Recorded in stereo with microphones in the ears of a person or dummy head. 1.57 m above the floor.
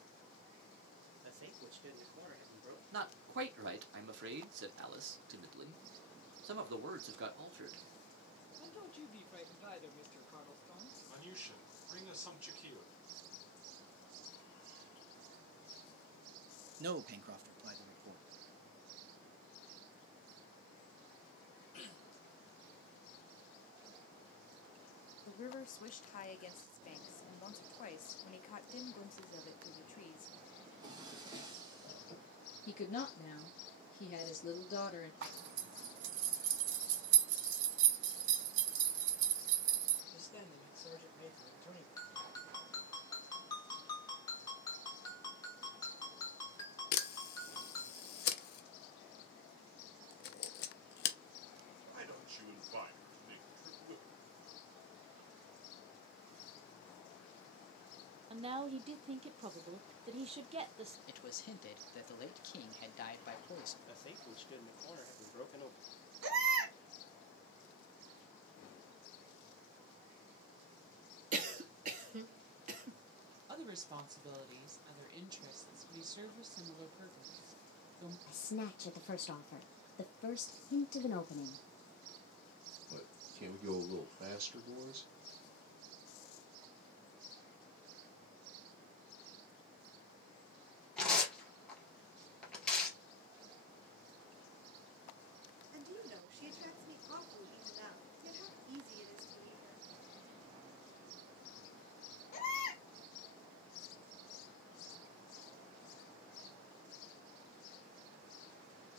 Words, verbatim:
The safe which stood in the corner has been broken. Not quite right, I'm afraid, said Alice, timidly. Some of the words have got altered. Well, don't you be frightened either, Mister Cardlestone. Anyusha, bring us some chiquilla. No, Pencroft, replied the reporter. The river swished high against its banks, and once or twice, when he caught dim glimpses of it through the trees, he could not now. He had his little daughter in. Just then they met Sergeant Mayfield returning. Why don't you invite her to make the trip with you? And now he did think it probable that he should get this. It was hinted that the late king had died by poison. The safe which stood in the corner had been broken open. Other responsibilities, other interests may serve a similar purpose. A snatch at the first offer, the first hint of an opening. But can't we go a little faster, boys?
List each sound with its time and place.
1.2 s a man speaking: 75° right (ahead or behind), 1.0 m; by 2.8 s 55° right (ahead or behind), 1.9 m
2.9 s a man speaking: 65° right (ahead or behind), 1.0 m
8.6 s a man speaking: 5° left (ahead or behind), 1.9 m
11.1 s a man speaking: 10° right (ahead or behind), 2.5 m
16.8 s a man speaking: 55° right (ahead or behind), 0.6 m
21.7 s throat clearing: 45° left (ahead or behind), 1.8 m
25.2 s a woman speaking: 45° left (ahead or behind), 0.6 m
30.7 s a drawer: 25° right (ahead or behind), 1.3 m
32.7 s a woman speaking: 50° left (ahead or behind), 1.0 m
35.2 s a zipper: 65° right (ahead or behind), 0.8 m
40.1 s a man speaking: 10° left (ahead or behind), 2 m
42.0 s a ringtone: 20° left (ahead or behind), 2 m
46.9 s a camera shutter: 50° left (ahead or behind), 0.5 m
51.9 s a man speaking: 70° right (ahead or behind), 1.9 m
58.3 s a woman speaking: 35° right (ahead or behind), 0.6 m
61.1 s a man speaking: 50° left (ahead or behind), 0.7 m
63.9 s a man speaking: 30° left (ahead or behind), 1.4 m
66.2 s a baby crying: 75° right (ahead or behind), 1.3 m
71.3 s a cough: 45° right (ahead or behind), 1.6 m
73.5 s a woman speaking: 25° right (ahead or behind), 1.2 m
78.3 s a woman speaking: 55° left (ahead or behind), 0.6 m
82.9 s a man speaking: 45° right (ahead or behind), 1.4 m
91.0 s tearing paper: 5° left (ahead or behind), 1.5 m
95.7 s a woman speaking: 65° right (ahead or behind), 1.2 m
102.3 s a baby crying: 50° left (ahead or behind), 1.4 m